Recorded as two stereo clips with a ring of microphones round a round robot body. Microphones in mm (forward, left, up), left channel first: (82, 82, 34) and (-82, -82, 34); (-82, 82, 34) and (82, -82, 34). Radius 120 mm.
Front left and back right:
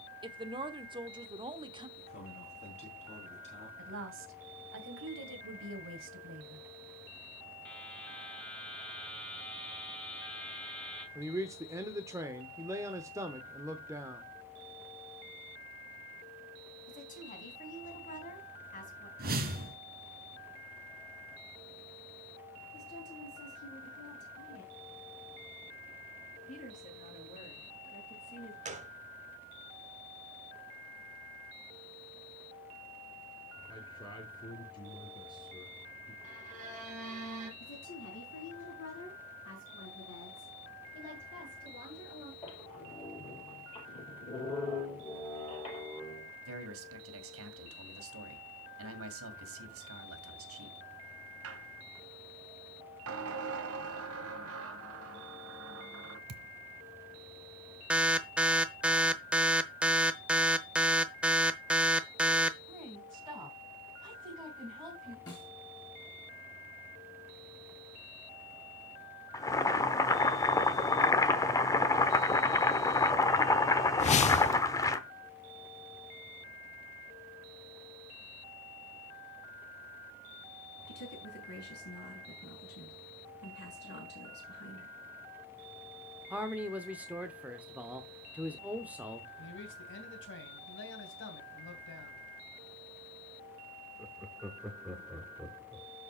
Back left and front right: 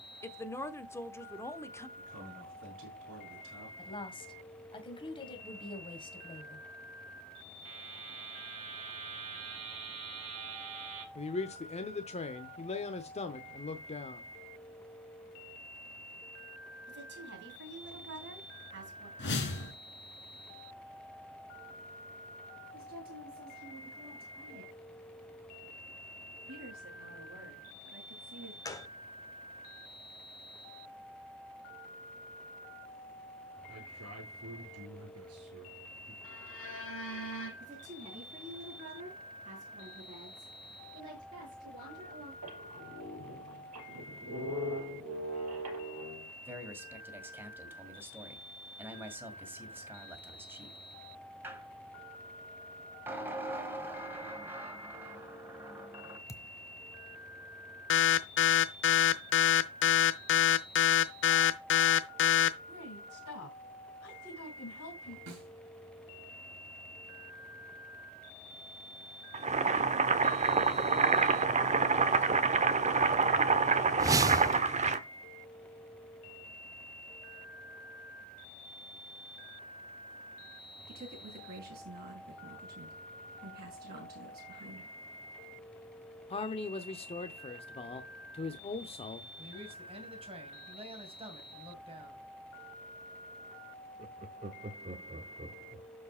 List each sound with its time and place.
0.2 s a woman speaking: 165° right, 1.1 m
2.0 s a man speaking: 15° right, 6 m
3.8 s a woman speaking: 160° right, 2 m
7.7 s a buzzer: 40° right, 2.5 m
11.2 s a man speaking: 160° left, 0.9 m
16.9 s a woman speaking: 10° right, 3.5 m
19.2 s a whoosh: 175° left, 2 m
22.7 s a woman speaking: 5° left, 7 m
26.5 s a woman speaking: 15° right, 5 m
28.6 s a gunshot: 160° right, 1.2 m
33.7 s a man speaking: 25° right, 7 m
36.2 s a violin: 165° left, 5 m
37.6 s a woman speaking: 15° left, 4.5 m
40.9 s a woman speaking: 10° left, 5.5 m
42.4 s a squeak: 20° right, 6 m
46.5 s a man speaking: 125° right, 2 m
51.4 s a squeak: 125° right, 1.7 m
56.3 s a thud: 150° right, 0.9 m
57.9 s an alarm: 140° left, 0.8 m
62.7 s a woman speaking: 140° left, 4.5 m
65.3 s a snare drum: 25° right, 5.5 m
69.3 s boiling: 20° right, 1.1 m
74.0 s a whoosh: 20° left, 0.6 m
80.9 s a woman speaking: straight ahead, 6.5 m
86.3 s a man speaking: 150° left, 0.8 m
89.4 s a man speaking: 20° left, 3 m
94.0 s laughter: 50° right, 1.1 m